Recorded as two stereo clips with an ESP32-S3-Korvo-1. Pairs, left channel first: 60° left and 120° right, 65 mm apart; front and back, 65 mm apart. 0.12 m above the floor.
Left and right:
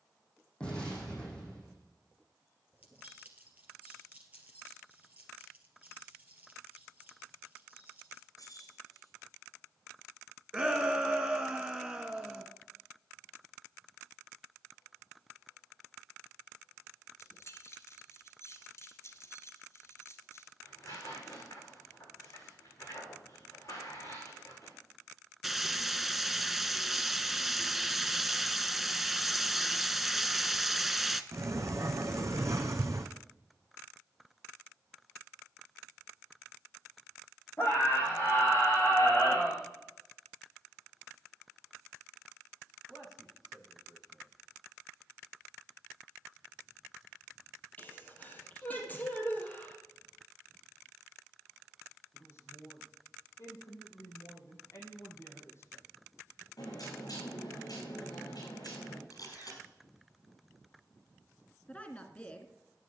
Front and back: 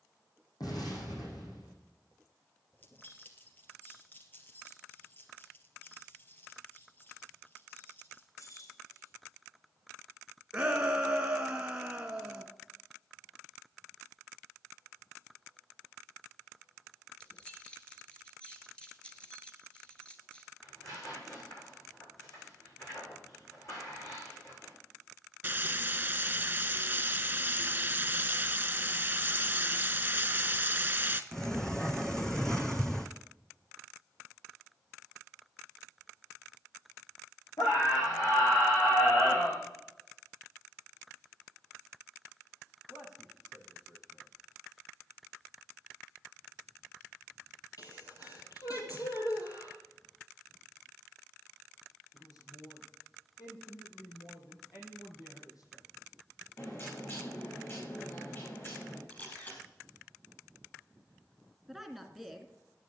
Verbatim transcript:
Infinitely more than anyone there had expected. But I'm not big.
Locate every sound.
0.6 s an explosion: 15° right, 4.5 m
2.7 s keys jangling: 60° right, 2 m
8.4 s keys jangling: 35° left, 4.5 m
10.5 s a shout: 140° right, 1.3 m
17.2 s keys jangling: 70° left, 1.3 m
20.6 s tearing paper: 30° left, 8 m
25.4 s frying: 160° left, 0.5 m
31.3 s a sliding door: 80° right, 1.1 m
37.6 s a scream: straight ahead, 8 m
42.9 s a man speaking: 30° right, 5 m
47.8 s a sneeze: straight ahead, 3 m
52.1 s a man speaking: 15° left, 4 m
56.6 s knocking: 50° left, 6.5 m
59.1 s a camera shutter: 60° left, 4.5 m
61.7 s a woman speaking: 95° left, 1.3 m